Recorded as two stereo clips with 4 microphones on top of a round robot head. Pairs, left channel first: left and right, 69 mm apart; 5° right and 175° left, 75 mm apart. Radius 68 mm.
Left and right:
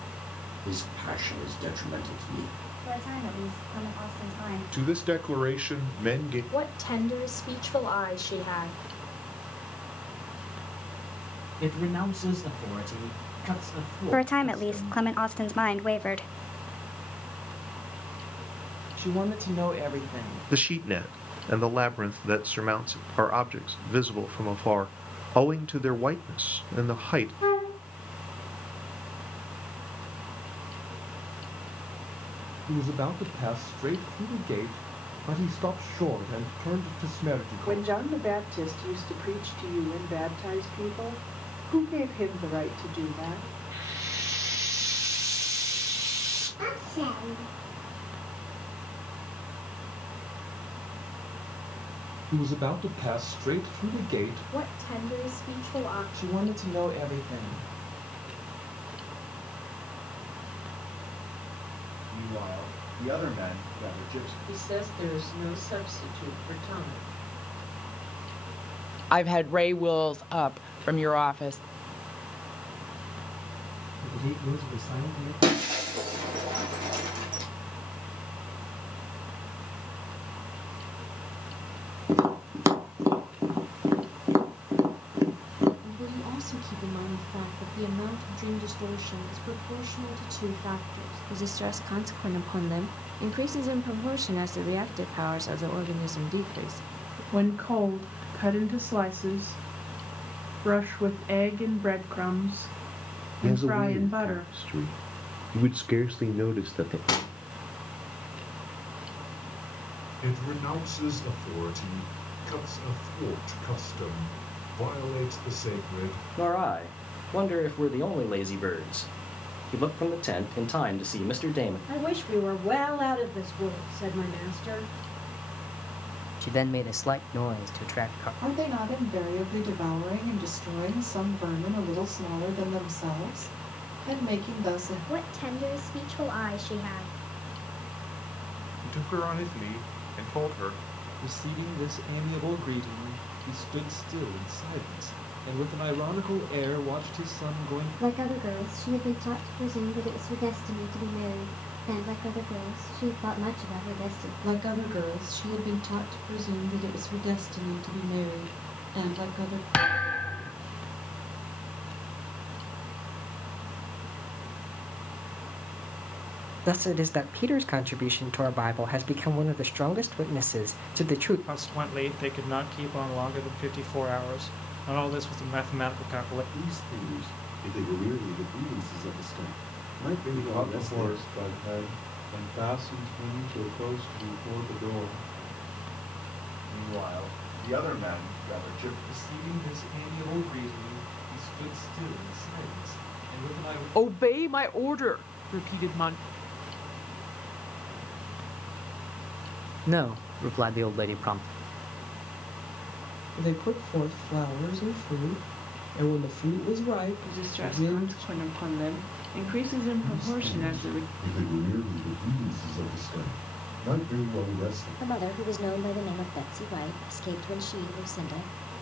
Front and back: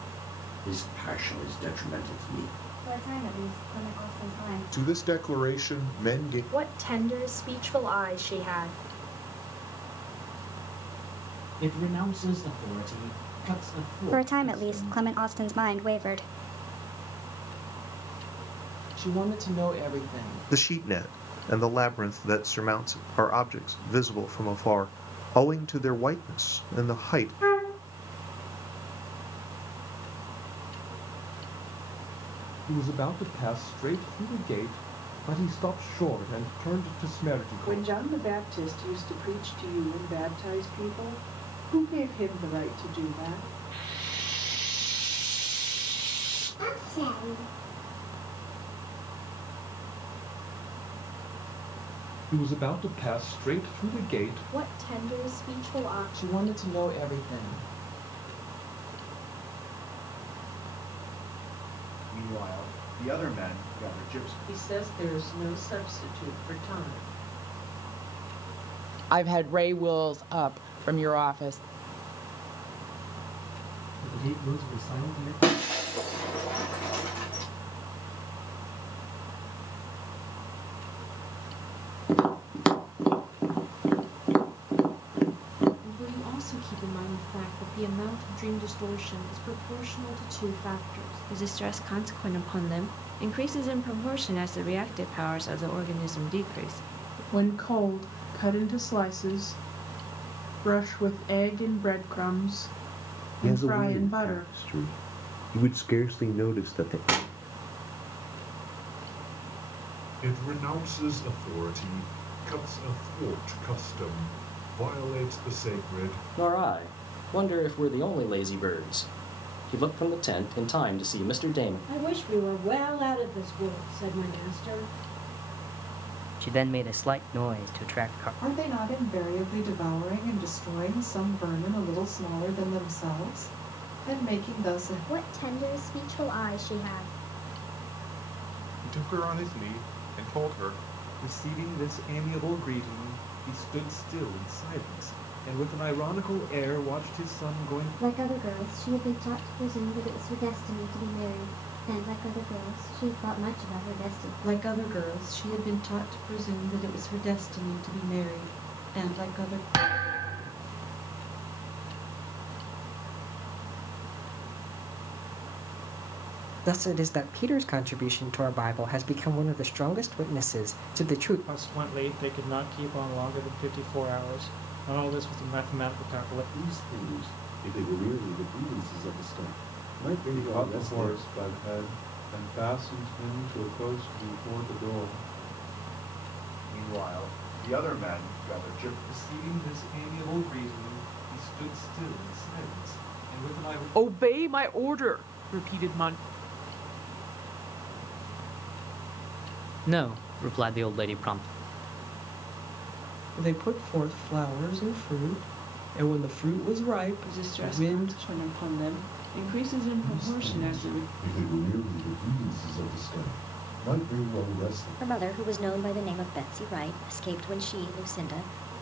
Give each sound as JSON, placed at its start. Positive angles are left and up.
{"t": 0.7, "sound": "a man speaking", "azimuth_deg": -80, "distance_m": 3.0}
{"t": 2.9, "sound": "a woman speaking", "azimuth_deg": -145, "distance_m": 2.5}
{"t": 4.7, "sound": "a man speaking", "azimuth_deg": -20, "distance_m": 0.9}
{"t": 6.5, "sound": "a woman speaking", "azimuth_deg": 120, "distance_m": 1.9}
{"t": 11.6, "sound": "a man speaking", "azimuth_deg": -150, "distance_m": 3.0}
{"t": 14.1, "sound": "a woman speaking", "azimuth_deg": 160, "distance_m": 0.7}
{"t": 19.0, "sound": "a woman speaking", "azimuth_deg": -150, "distance_m": 1.6}
{"t": 20.5, "sound": "a man speaking", "azimuth_deg": -30, "distance_m": 0.6}
{"t": 27.4, "sound": "a flute", "azimuth_deg": 55, "distance_m": 0.5}
{"t": 32.7, "sound": "a man speaking", "azimuth_deg": -45, "distance_m": 0.8}
{"t": 37.6, "sound": "a woman speaking", "azimuth_deg": -160, "distance_m": 4.5}
{"t": 43.7, "sound": "frying", "azimuth_deg": -135, "distance_m": 3.0}
{"t": 46.6, "sound": "a child speaking", "azimuth_deg": -55, "distance_m": 3.5}
{"t": 52.3, "sound": "a man speaking", "azimuth_deg": -75, "distance_m": 1.1}
{"t": 54.5, "sound": "a woman speaking", "azimuth_deg": 145, "distance_m": 3.0}
{"t": 56.1, "sound": "a woman speaking", "azimuth_deg": -45, "distance_m": 1.5}
{"t": 62.1, "sound": "a man speaking", "azimuth_deg": -90, "distance_m": 2.5}
{"t": 64.5, "sound": "a woman speaking", "azimuth_deg": -75, "distance_m": 4.5}
{"t": 69.1, "sound": "a woman speaking", "azimuth_deg": 165, "distance_m": 0.6}
{"t": 74.0, "sound": "a man speaking", "azimuth_deg": -75, "distance_m": 5.5}
{"t": 75.4, "sound": "breaking glass", "azimuth_deg": -75, "distance_m": 3.5}
{"t": 82.1, "sound": "tapping", "azimuth_deg": -80, "distance_m": 0.6}
{"t": 85.8, "sound": "a woman speaking", "azimuth_deg": -100, "distance_m": 1.7}
{"t": 91.3, "sound": "a woman speaking", "azimuth_deg": -100, "distance_m": 0.8}
{"t": 97.3, "sound": "a woman speaking", "azimuth_deg": -30, "distance_m": 1.4}
{"t": 103.4, "sound": "a man speaking", "azimuth_deg": -30, "distance_m": 0.6}
{"t": 107.1, "sound": "knocking", "azimuth_deg": 115, "distance_m": 1.7}
{"t": 110.2, "sound": "a man speaking", "azimuth_deg": 125, "distance_m": 3.0}
{"t": 116.4, "sound": "a man speaking", "azimuth_deg": 15, "distance_m": 1.2}
{"t": 121.9, "sound": "a woman speaking", "azimuth_deg": -155, "distance_m": 3.0}
{"t": 126.4, "sound": "a man speaking", "azimuth_deg": 120, "distance_m": 0.7}
{"t": 128.4, "sound": "a woman speaking", "azimuth_deg": -65, "distance_m": 3.0}
{"t": 135.1, "sound": "a woman speaking", "azimuth_deg": -10, "distance_m": 0.8}
{"t": 138.8, "sound": "a man speaking", "azimuth_deg": 150, "distance_m": 1.5}
{"t": 141.2, "sound": "a man speaking", "azimuth_deg": -65, "distance_m": 0.9}
{"t": 148.0, "sound": "a woman speaking", "azimuth_deg": -130, "distance_m": 1.5}
{"t": 154.4, "sound": "a woman speaking", "azimuth_deg": -85, "distance_m": 1.8}
{"t": 159.7, "sound": "a thud", "azimuth_deg": 160, "distance_m": 0.8}
{"t": 166.7, "sound": "a man speaking", "azimuth_deg": -140, "distance_m": 0.8}
{"t": 171.5, "sound": "a man speaking", "azimuth_deg": -175, "distance_m": 0.9}
{"t": 176.5, "sound": "a man speaking", "azimuth_deg": -170, "distance_m": 4.0}
{"t": 180.3, "sound": "a man speaking", "azimuth_deg": -70, "distance_m": 4.5}
{"t": 186.7, "sound": "a man speaking", "azimuth_deg": -75, "distance_m": 5.0}
{"t": 189.1, "sound": "a man speaking", "azimuth_deg": -70, "distance_m": 5.0}
{"t": 193.9, "sound": "a woman speaking", "azimuth_deg": 130, "distance_m": 0.5}
{"t": 199.9, "sound": "a man speaking", "azimuth_deg": -95, "distance_m": 0.5}
{"t": 203.4, "sound": "a woman speaking", "azimuth_deg": 100, "distance_m": 1.5}
{"t": 207.2, "sound": "a woman speaking", "azimuth_deg": -155, "distance_m": 1.7}
{"t": 210.0, "sound": "a man speaking", "azimuth_deg": -50, "distance_m": 4.0}
{"t": 215.0, "sound": "a woman speaking", "azimuth_deg": 75, "distance_m": 1.0}